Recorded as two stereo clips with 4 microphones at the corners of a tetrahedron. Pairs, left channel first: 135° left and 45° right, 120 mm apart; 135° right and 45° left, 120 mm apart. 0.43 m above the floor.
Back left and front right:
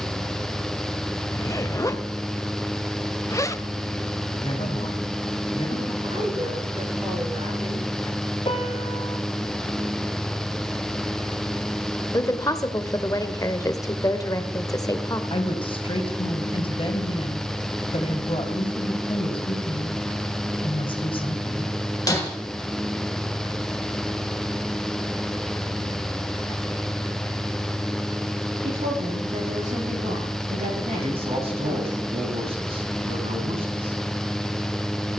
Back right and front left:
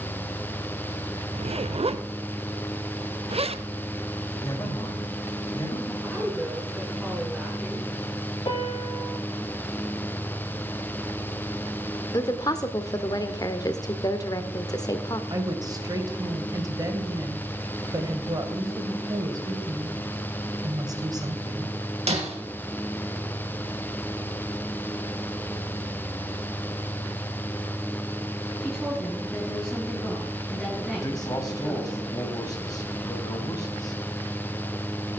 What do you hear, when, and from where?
1.3 s a zipper: 75° left, 0.7 m
4.3 s a woman speaking: 170° left, 3 m
6.0 s a woman speaking: 45° right, 7 m
8.4 s a piano: straight behind, 2 m
12.1 s a woman speaking: straight behind, 1.0 m
15.3 s a woman speaking: 100° left, 2.5 m
22.1 s breaking glass: 75° left, 3 m
28.6 s a woman speaking: 45° right, 9.5 m
31.0 s a man speaking: 80° right, 2.5 m